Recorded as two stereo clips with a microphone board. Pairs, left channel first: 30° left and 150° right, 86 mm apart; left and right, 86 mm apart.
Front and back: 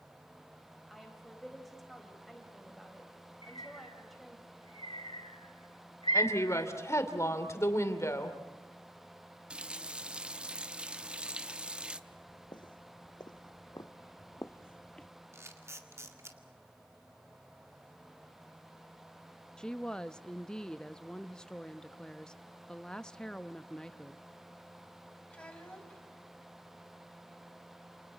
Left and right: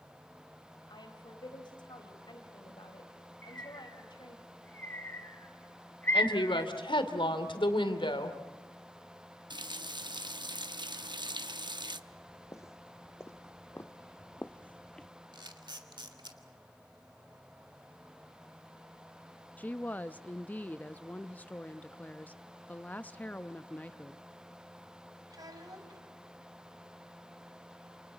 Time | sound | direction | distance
0.9 | a woman speaking | 120° left | 3.5 m
3.4 | a bird | 20° left | 2.5 m
6.1 | a woman speaking | 85° left | 2.5 m
9.5 | a running tap | 75° right | 0.8 m
12.1 | footsteps | 35° left | 1.8 m
15.3 | a camera shutter | 100° right | 2 m
19.6 | a woman speaking | 95° left | 0.5 m
25.3 | a child speaking | 45° right | 3 m